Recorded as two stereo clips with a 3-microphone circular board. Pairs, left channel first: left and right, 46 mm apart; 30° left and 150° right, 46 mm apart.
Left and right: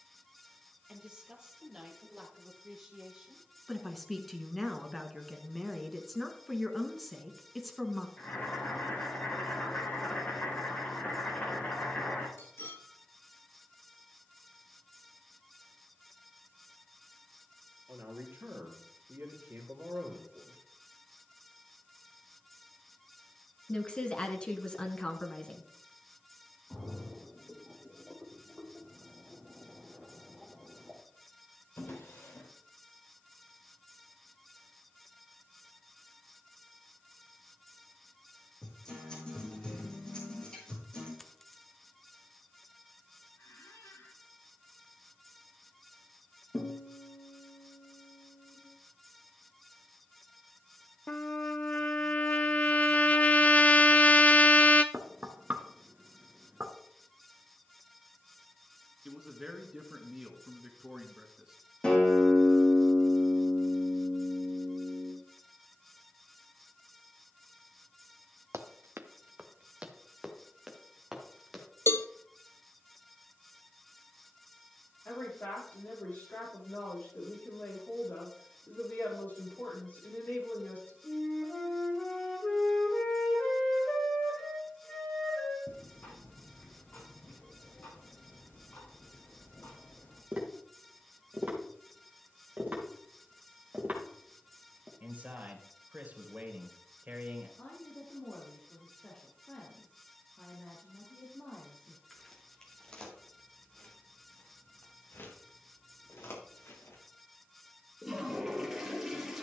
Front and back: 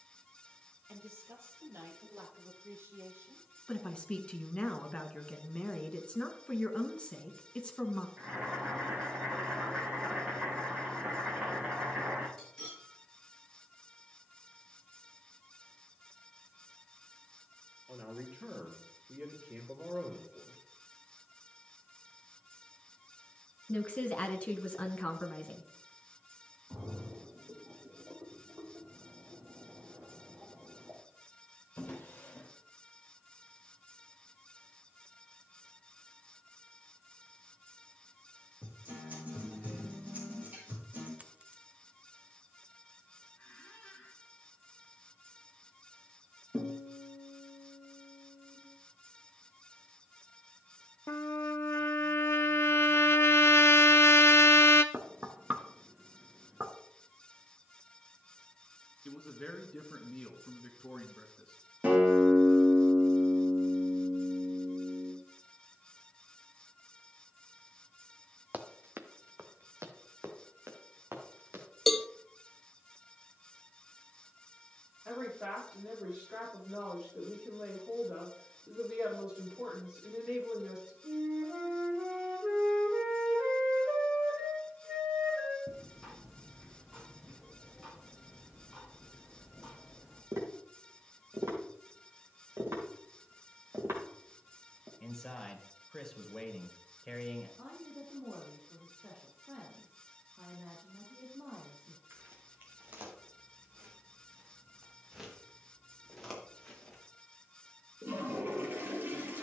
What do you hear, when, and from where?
0.9 s a woman speaking: 160° right, 2.5 m; by 3.5 s 165° right, 4.5 m
3.7 s a woman speaking: 5° left, 1.4 m
8.2 s boiling: 145° left, 6 m
12.4 s cutlery clinking: 105° left, 7 m
17.9 s a man speaking: 90° right, 3 m
23.7 s a woman speaking: 50° left, 1.2 m
26.7 s a splash: 175° left, 3 m
31.8 s a drawer: 75° left, 3 m
38.6 s a guitar: 160° left, 6 m
41.2 s a dropped coin: 170° left, 0.8 m
43.4 s a squeak: 90° left, 4 m
46.5 s a guitar: 155° left, 3.5 m
51.1 s a trumpet: 40° left, 0.5 m
54.9 s knocking: 120° right, 1.3 m
59.0 s a man speaking: 20° right, 1.6 m
61.8 s a guitar: 155° left, 4 m
68.5 s running footsteps: 95° right, 1.0 m; by 71.7 s 175° right, 3 m
71.9 s a cowbell: 120° left, 0.6 m
75.0 s a woman speaking: 140° left, 6.5 m
81.0 s a flute: 150° left, 5 m
85.7 s ticking: 135° left, 4 m
90.3 s tapping: 145° right, 3.5 m
95.0 s a man speaking: 45° right, 2.5 m
97.6 s a woman speaking: 150° left, 2.5 m
102.1 s footsteps: 175° left, 4.5 m; by 107.0 s 105° left, 4 m
108.0 s a toilet flushing: 170° right, 2.5 m